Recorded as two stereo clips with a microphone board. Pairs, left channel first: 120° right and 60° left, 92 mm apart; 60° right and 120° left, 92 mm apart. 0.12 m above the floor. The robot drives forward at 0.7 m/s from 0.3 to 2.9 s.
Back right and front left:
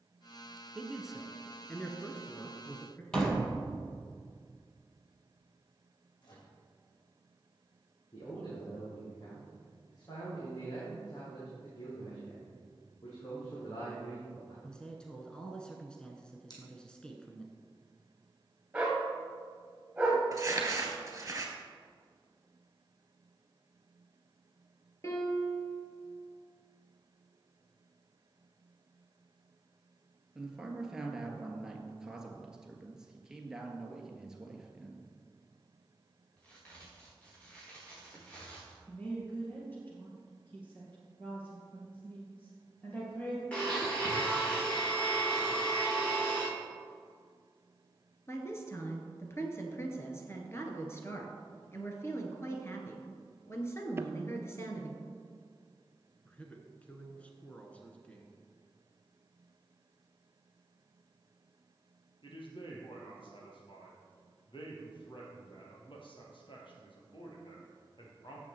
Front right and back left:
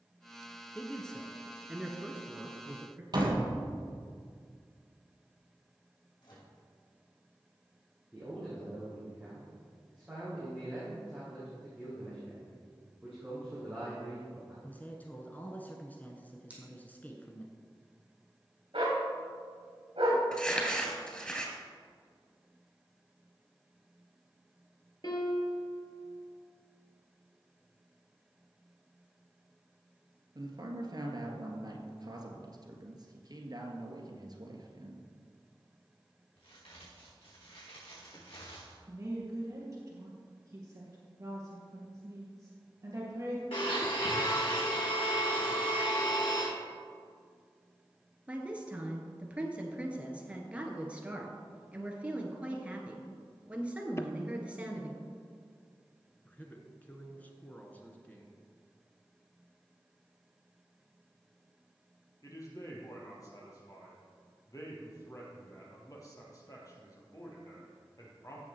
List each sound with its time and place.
0.8 s a man speaking: 5° right, 1.1 m; by 3.0 s straight behind, 1.5 m
3.1 s a door slam: 160° left, 2 m
6.2 s a microwave: 90° right, 4.5 m
8.1 s a man speaking: 165° right, 4.5 m
14.6 s a man speaking: 65° right, 1.1 m
16.5 s scissors: 165° right, 3 m
18.7 s a dog barking: 140° left, 4.5 m
20.3 s crumpling: 15° left, 2 m
25.0 s a piano: 75° right, 2.5 m
30.4 s a man speaking: 140° left, 1.8 m
36.4 s a crack: 45° right, 4.5 m
38.9 s a woman speaking: 170° left, 2.5 m
43.5 s a blender: 45° right, 3.5 m
48.3 s a woman speaking: 170° right, 1.8 m
54.0 s a thud: straight ahead, 0.5 m
56.2 s a man speaking: 85° right, 1.5 m
62.2 s a man speaking: 105° right, 3 m